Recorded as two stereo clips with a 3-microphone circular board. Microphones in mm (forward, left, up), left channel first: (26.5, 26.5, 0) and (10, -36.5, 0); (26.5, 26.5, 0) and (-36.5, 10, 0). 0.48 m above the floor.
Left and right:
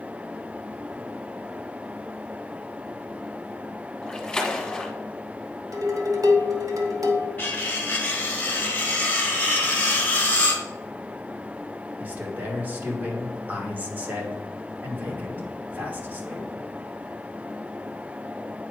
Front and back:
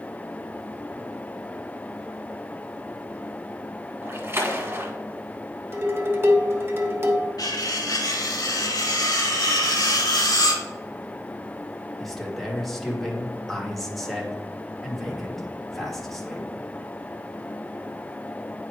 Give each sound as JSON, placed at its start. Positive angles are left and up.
{"t": 4.0, "sound": "a splash", "azimuth_deg": 155, "distance_m": 1.6}
{"t": 5.7, "sound": "dishes clattering", "azimuth_deg": -120, "distance_m": 1.0}
{"t": 7.4, "sound": "cutlery clinking", "azimuth_deg": 15, "distance_m": 1.4}
{"t": 12.0, "sound": "a man speaking", "azimuth_deg": -70, "distance_m": 1.5}